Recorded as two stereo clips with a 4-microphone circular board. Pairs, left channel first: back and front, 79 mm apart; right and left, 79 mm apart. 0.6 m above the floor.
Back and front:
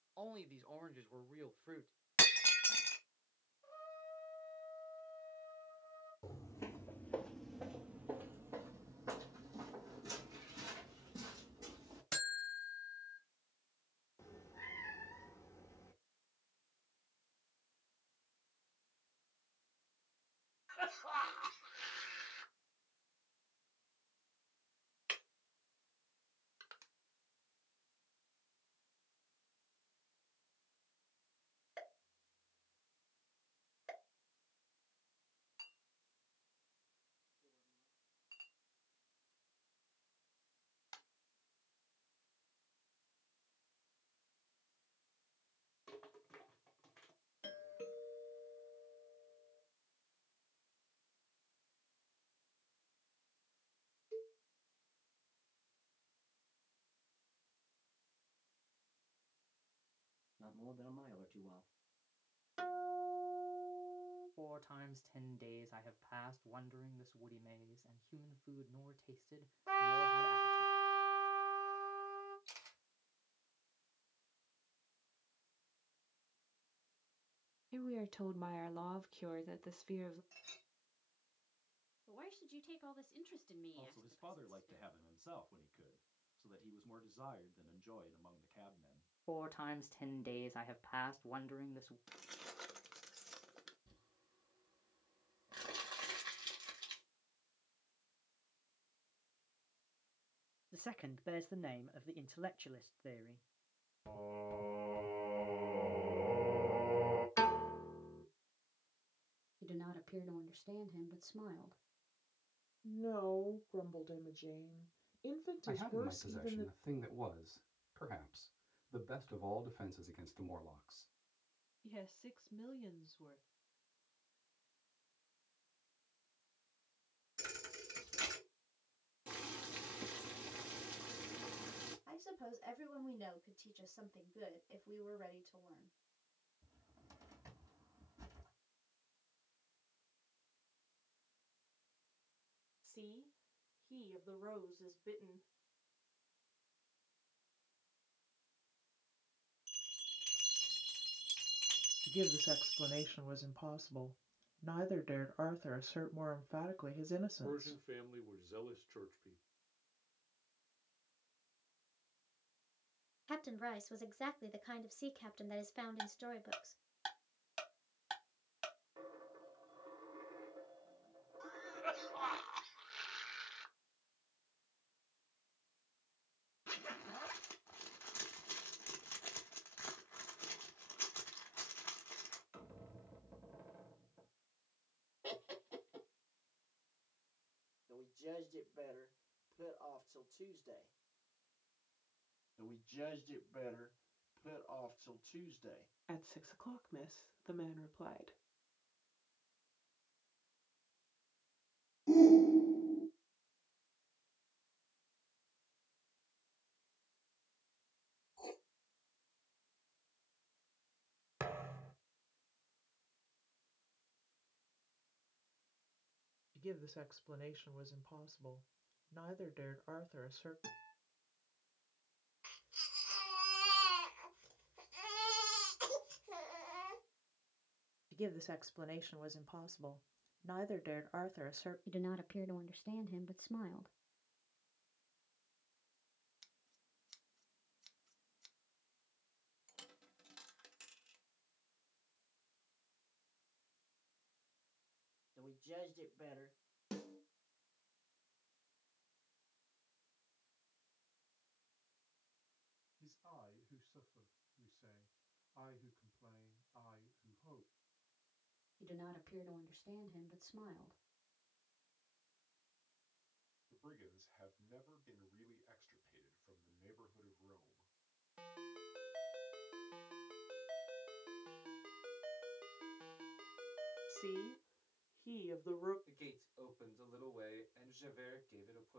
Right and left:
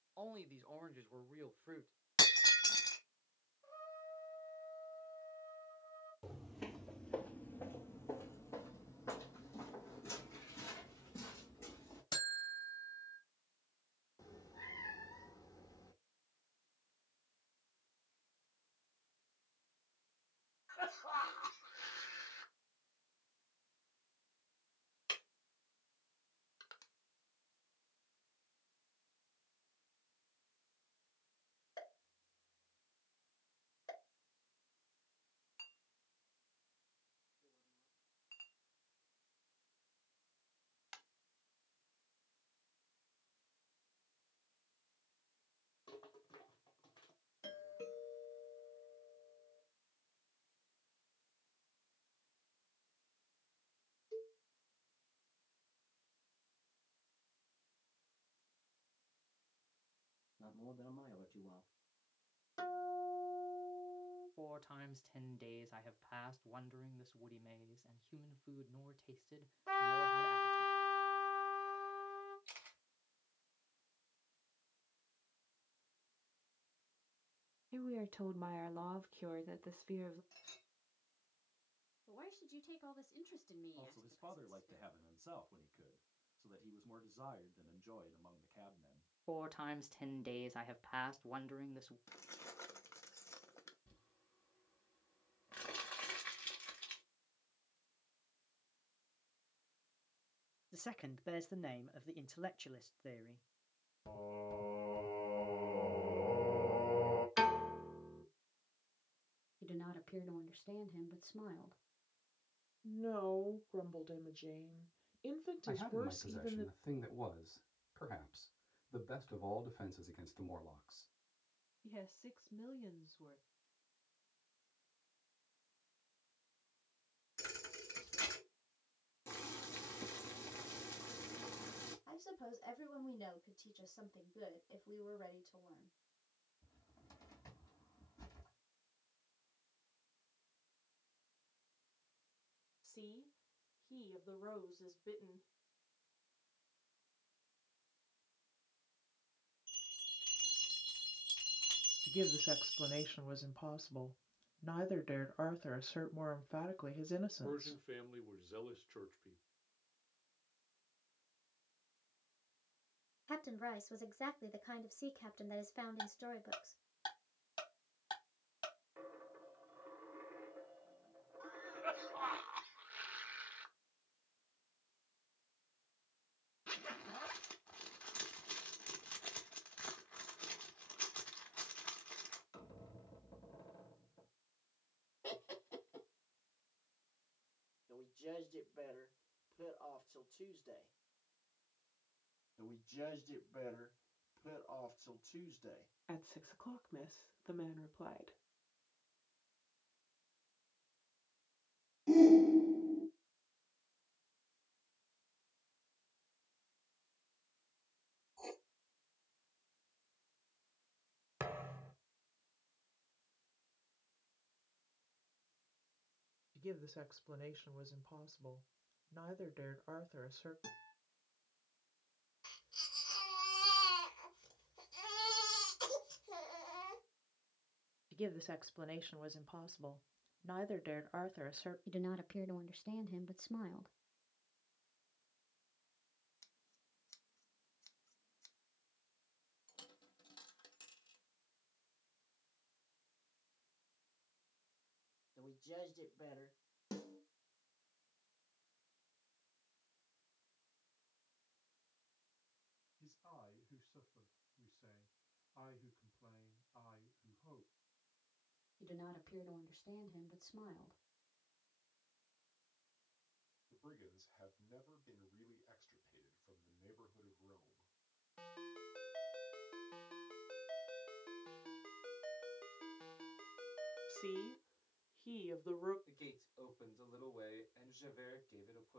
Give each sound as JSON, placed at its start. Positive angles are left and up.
{"t": 0.2, "sound": "a man speaking", "azimuth_deg": 50, "distance_m": 0.7}
{"t": 2.2, "sound": "breaking glass", "azimuth_deg": -120, "distance_m": 1.1}
{"t": 3.6, "sound": "a trumpet", "azimuth_deg": -135, "distance_m": 0.9}
{"t": 6.2, "sound": "footsteps", "azimuth_deg": 170, "distance_m": 0.8}
{"t": 12.1, "sound": "a buzzer", "azimuth_deg": -100, "distance_m": 1.5}
{"t": 14.2, "sound": "a cat meowing", "azimuth_deg": -130, "distance_m": 0.7}
{"t": 20.7, "sound": "a cough", "azimuth_deg": -95, "distance_m": 0.8}
{"t": 25.1, "sound": "breaking glass", "azimuth_deg": -75, "distance_m": 1.7}
{"t": 26.6, "sound": "crushing", "azimuth_deg": -50, "distance_m": 0.7}
{"t": 31.8, "sound": "a pop", "azimuth_deg": -80, "distance_m": 2.0}
{"t": 35.6, "sound": "a clink", "azimuth_deg": -40, "distance_m": 0.7}
{"t": 40.9, "sound": "a ringtone", "azimuth_deg": 170, "distance_m": 1.0}
{"t": 45.9, "sound": "a rattle", "azimuth_deg": -95, "distance_m": 1.4}
{"t": 47.4, "sound": "a doorbell", "azimuth_deg": -55, "distance_m": 2.5}
{"t": 54.1, "sound": "a cowbell", "azimuth_deg": -60, "distance_m": 1.0}
{"t": 60.4, "sound": "a man speaking", "azimuth_deg": -75, "distance_m": 1.0}
{"t": 62.6, "sound": "a guitar", "azimuth_deg": -80, "distance_m": 1.5}
{"t": 64.4, "sound": "a man speaking", "azimuth_deg": 5, "distance_m": 0.8}
{"t": 69.7, "sound": "a trumpet", "azimuth_deg": -20, "distance_m": 1.5}
{"t": 72.5, "sound": "a camera shutter", "azimuth_deg": 30, "distance_m": 0.9}
{"t": 77.7, "sound": "a woman speaking", "azimuth_deg": 70, "distance_m": 0.7}
{"t": 80.3, "sound": "a clink", "azimuth_deg": -50, "distance_m": 2.0}
{"t": 82.1, "sound": "a woman speaking", "azimuth_deg": -105, "distance_m": 1.1}
{"t": 83.8, "sound": "a man speaking", "azimuth_deg": 65, "distance_m": 1.1}
{"t": 89.3, "sound": "a man speaking", "azimuth_deg": 155, "distance_m": 0.6}
{"t": 92.1, "sound": "keys jangling", "azimuth_deg": -85, "distance_m": 0.6}
{"t": 93.9, "sound": "crumpling", "azimuth_deg": -20, "distance_m": 1.6}
{"t": 100.7, "sound": "a man speaking", "azimuth_deg": -15, "distance_m": 0.5}
{"t": 104.0, "sound": "singing", "azimuth_deg": -60, "distance_m": 1.8}
{"t": 107.4, "sound": "a piano", "azimuth_deg": 170, "distance_m": 1.1}
{"t": 109.6, "sound": "a woman speaking", "azimuth_deg": -30, "distance_m": 1.2}
{"t": 112.8, "sound": "a woman speaking", "azimuth_deg": -170, "distance_m": 0.7}
{"t": 115.7, "sound": "a man speaking", "azimuth_deg": -45, "distance_m": 3.0}
{"t": 121.8, "sound": "a woman speaking", "azimuth_deg": -115, "distance_m": 0.9}
{"t": 127.4, "sound": "a thud", "azimuth_deg": -40, "distance_m": 2.5}
{"t": 129.3, "sound": "boiling", "azimuth_deg": -60, "distance_m": 1.4}
{"t": 132.1, "sound": "a woman speaking", "azimuth_deg": -55, "distance_m": 2.0}
{"t": 136.6, "sound": "a cupboard door", "azimuth_deg": -50, "distance_m": 2.0}
{"t": 142.8, "sound": "a woman speaking", "azimuth_deg": -60, "distance_m": 1.9}
{"t": 149.7, "sound": "a bell", "azimuth_deg": -90, "distance_m": 2.5}
{"t": 152.1, "sound": "a woman speaking", "azimuth_deg": -25, "distance_m": 0.8}
{"t": 157.4, "sound": "a man speaking", "azimuth_deg": 10, "distance_m": 1.2}
{"t": 163.3, "sound": "a woman speaking", "azimuth_deg": -95, "distance_m": 1.1}
{"t": 166.0, "sound": "ticking", "azimuth_deg": -85, "distance_m": 2.5}
{"t": 169.0, "sound": "a dropped coin", "azimuth_deg": 25, "distance_m": 0.7}
{"t": 171.4, "sound": "a cough", "azimuth_deg": 75, "distance_m": 0.7}
{"t": 176.7, "sound": "a zipper", "azimuth_deg": -150, "distance_m": 0.9}
{"t": 182.5, "sound": "a squeak", "azimuth_deg": -60, "distance_m": 1.4}
{"t": 185.2, "sound": "laughter", "azimuth_deg": -45, "distance_m": 1.4}
{"t": 187.9, "sound": "a man speaking", "azimuth_deg": -15, "distance_m": 1.7}
{"t": 192.6, "sound": "a man speaking", "azimuth_deg": -120, "distance_m": 1.5}
{"t": 196.1, "sound": "a woman speaking", "azimuth_deg": -120, "distance_m": 0.9}
{"t": 202.1, "sound": "a shout", "azimuth_deg": 175, "distance_m": 0.8}
{"t": 208.4, "sound": "writing", "azimuth_deg": -175, "distance_m": 0.6}
{"t": 211.4, "sound": "a thud", "azimuth_deg": 45, "distance_m": 0.7}
{"t": 216.6, "sound": "a woman speaking", "azimuth_deg": 50, "distance_m": 0.8}
{"t": 220.6, "sound": "a guitar", "azimuth_deg": -60, "distance_m": 2.0}
{"t": 222.4, "sound": "a baby crying", "azimuth_deg": -70, "distance_m": 2.0}
{"t": 228.1, "sound": "a woman speaking", "azimuth_deg": 30, "distance_m": 0.7}
{"t": 231.9, "sound": "a woman speaking", "azimuth_deg": -145, "distance_m": 0.6}
{"t": 236.4, "sound": "scissors", "azimuth_deg": -85, "distance_m": 0.5}
{"t": 239.7, "sound": "a dropped coin", "azimuth_deg": -80, "distance_m": 0.7}
{"t": 245.4, "sound": "a man speaking", "azimuth_deg": -65, "distance_m": 1.4}
{"t": 246.9, "sound": "a snare drum", "azimuth_deg": -95, "distance_m": 1.4}
{"t": 253.0, "sound": "a man speaking", "azimuth_deg": -40, "distance_m": 3.0}
{"t": 258.8, "sound": "a woman speaking", "azimuth_deg": -50, "distance_m": 2.5}
{"t": 263.7, "sound": "a man speaking", "azimuth_deg": -60, "distance_m": 2.5}
{"t": 268.4, "sound": "a ringtone", "azimuth_deg": -40, "distance_m": 0.6}
{"t": 274.1, "sound": "a woman speaking", "azimuth_deg": -155, "distance_m": 1.0}
{"t": 276.1, "sound": "a man speaking", "azimuth_deg": -50, "distance_m": 2.5}